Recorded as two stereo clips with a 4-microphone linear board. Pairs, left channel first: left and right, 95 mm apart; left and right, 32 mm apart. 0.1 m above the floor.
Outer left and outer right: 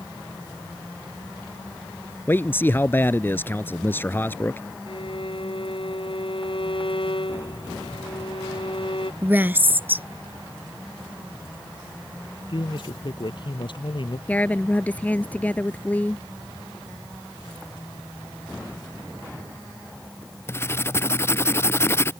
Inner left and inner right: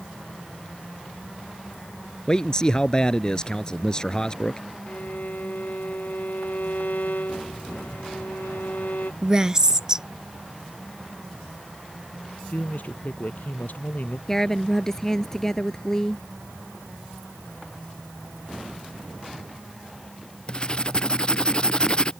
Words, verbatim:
Wait and see how bad it is, counseled Mister Hosbrook. Rest. Garabin rubbed his hands together with glee.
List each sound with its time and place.
2.3 s a man speaking: 25° left (ahead or behind)
4.9 s a violin: 65° left (ahead or behind)
9.2 s a woman speaking: 20° right (ahead or behind)
12.5 s a man speaking: 55° left (ahead or behind)
14.3 s a woman speaking: 15° left (ahead or behind)
20.5 s writing: 25° left (ahead or behind)